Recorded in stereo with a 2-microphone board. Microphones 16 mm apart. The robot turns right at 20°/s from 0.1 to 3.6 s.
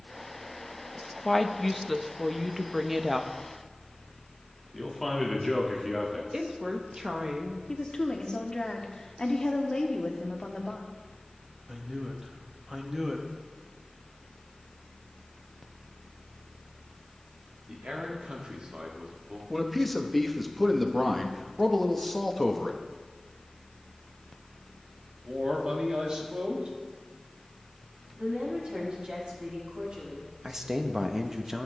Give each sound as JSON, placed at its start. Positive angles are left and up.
{"t": 0.9, "sound": "a woman speaking", "azimuth_deg": 155, "distance_m": 0.7}
{"t": 4.7, "sound": "a man speaking", "side_deg": 10, "distance_m": 1.5}
{"t": 6.3, "sound": "a woman speaking", "side_deg": -35, "distance_m": 1.1}
{"t": 7.7, "sound": "a woman speaking", "side_deg": 50, "distance_m": 1.3}
{"t": 11.7, "sound": "a man speaking", "side_deg": -25, "distance_m": 1.4}
{"t": 17.7, "sound": "a man speaking", "side_deg": -70, "distance_m": 1.8}
{"t": 19.5, "sound": "a man speaking", "side_deg": 10, "distance_m": 0.9}
{"t": 25.2, "sound": "a man speaking", "side_deg": -60, "distance_m": 1.9}
{"t": 28.2, "sound": "a woman speaking", "side_deg": -70, "distance_m": 4.5}
{"t": 30.4, "sound": "a man speaking", "side_deg": -25, "distance_m": 0.8}